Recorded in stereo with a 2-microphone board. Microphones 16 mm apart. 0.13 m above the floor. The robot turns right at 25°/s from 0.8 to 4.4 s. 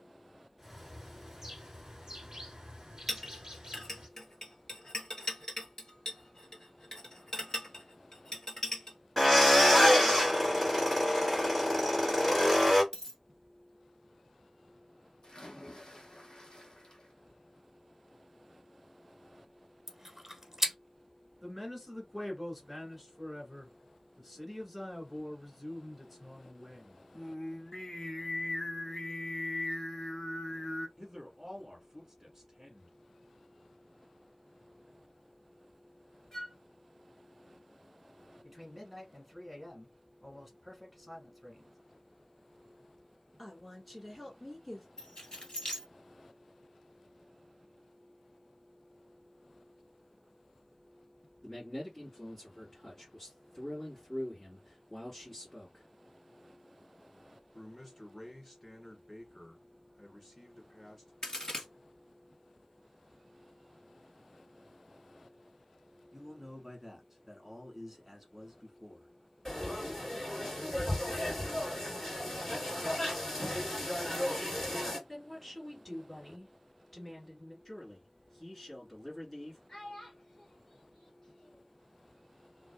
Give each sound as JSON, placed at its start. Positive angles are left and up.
{"t": 0.6, "sound": "a bird", "azimuth_deg": -165, "distance_m": 1.1}
{"t": 3.1, "sound": "a clink", "side_deg": 10, "distance_m": 1.6}
{"t": 9.2, "sound": "a drill", "side_deg": 10, "distance_m": 2.0}
{"t": 12.9, "sound": "a dropped coin", "side_deg": 40, "distance_m": 1.0}
{"t": 15.2, "sound": "a splash", "side_deg": 55, "distance_m": 0.9}
{"t": 19.9, "sound": "chewing", "side_deg": -15, "distance_m": 0.7}
{"t": 21.4, "sound": "a man speaking", "side_deg": -10, "distance_m": 1.7}
{"t": 27.1, "sound": "singing", "side_deg": 55, "distance_m": 0.5}
{"t": 31.0, "sound": "a man speaking", "side_deg": -30, "distance_m": 1.5}
{"t": 36.3, "sound": "a flute", "side_deg": 40, "distance_m": 2.0}
{"t": 38.4, "sound": "a man speaking", "side_deg": -5, "distance_m": 1.2}
{"t": 43.4, "sound": "a woman speaking", "side_deg": 5, "distance_m": 1.4}
{"t": 45.0, "sound": "keys jangling", "side_deg": 50, "distance_m": 1.6}
{"t": 51.4, "sound": "a man speaking", "side_deg": 20, "distance_m": 1.6}
{"t": 57.5, "sound": "a man speaking", "side_deg": 30, "distance_m": 1.5}
{"t": 61.2, "sound": "a crack", "side_deg": 50, "distance_m": 2.0}
{"t": 66.1, "sound": "a man speaking", "side_deg": -10, "distance_m": 1.1}
{"t": 69.5, "sound": "frying", "side_deg": 20, "distance_m": 2.0}
{"t": 75.1, "sound": "a woman speaking", "side_deg": 10, "distance_m": 2.0}
{"t": 77.7, "sound": "a man speaking", "side_deg": 20, "distance_m": 1.5}
{"t": 79.7, "sound": "a child speaking", "side_deg": 45, "distance_m": 1.7}